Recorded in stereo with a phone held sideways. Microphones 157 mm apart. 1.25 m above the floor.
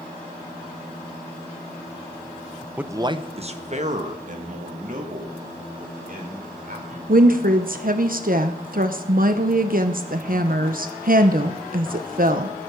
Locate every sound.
2.8 s a man speaking: 10° right (ahead or behind), 0.6 m; by 7.0 s 65° right (ahead or behind), 4.5 m
7.1 s a woman speaking: 65° right (ahead or behind), 0.9 m